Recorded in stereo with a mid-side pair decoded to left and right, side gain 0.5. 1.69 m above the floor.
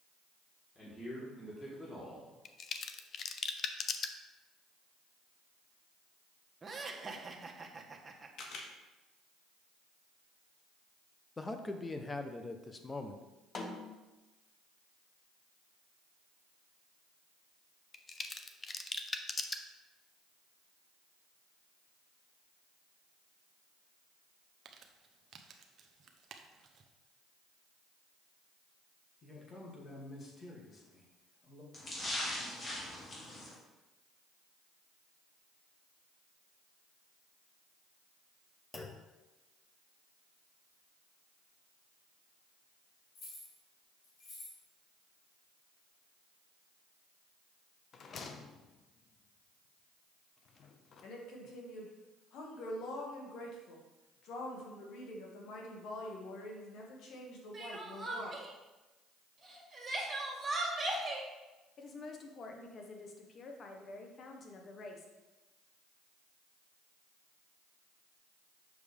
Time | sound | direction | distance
0.8 | a man speaking | 30° left | 4 m
2.5 | a crack | 50° left | 0.6 m
6.6 | laughter | 30° right | 1.3 m
8.4 | a camera shutter | 60° left | 1.3 m
11.4 | a man speaking | 20° left | 0.9 m
13.6 | a snare drum | 35° left | 1.1 m
17.9 | a crack | 25° left | 0.7 m
24.6 | crumpling | 50° right | 0.9 m
29.2 | a man speaking | 40° left | 2.5 m
31.7 | a splash | 35° left | 2.5 m
38.7 | a clunk | 25° left | 1.1 m
43.1 | keys jangling | 60° left | 2.5 m
47.9 | a rattle | 45° left | 0.8 m
51.0 | a woman speaking | 70° left | 2 m
57.5 | crying | 20° right | 2.5 m
61.8 | a woman speaking | 45° left | 1.4 m